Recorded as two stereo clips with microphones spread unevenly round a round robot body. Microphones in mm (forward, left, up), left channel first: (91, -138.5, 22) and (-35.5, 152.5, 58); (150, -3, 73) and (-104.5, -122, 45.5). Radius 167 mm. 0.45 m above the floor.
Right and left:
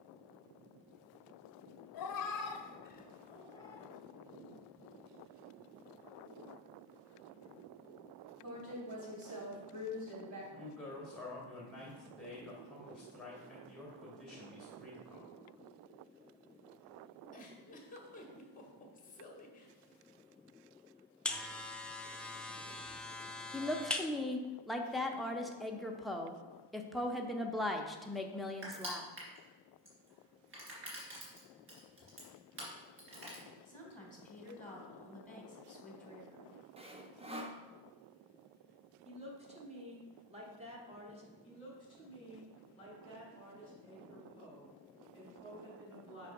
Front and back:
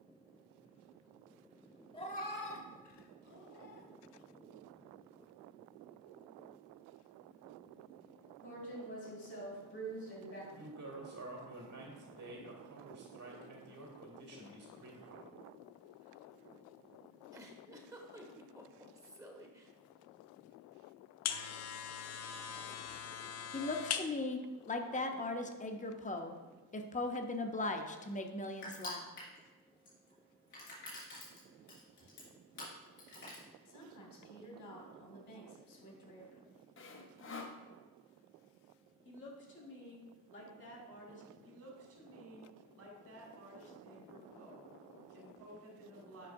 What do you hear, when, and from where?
1.9 s a cat meowing: 50° right, 0.8 m; by 3.9 s 20° left, 1.3 m
8.4 s a woman speaking: 80° left, 3 m
10.5 s a woman speaking: 150° right, 2.5 m
17.3 s a giggle: 95° right, 1.2 m
21.2 s a buzzer: 15° left, 0.5 m
23.5 s a woman speaking: 5° left, 0.7 m
28.6 s crushing: 60° left, 3 m
33.6 s a woman speaking: 20° left, 2.5 m
36.8 s sawing: 40° left, 0.7 m
39.0 s a woman speaking: 45° left, 1.6 m
41.4 s a woman speaking: 135° right, 2.5 m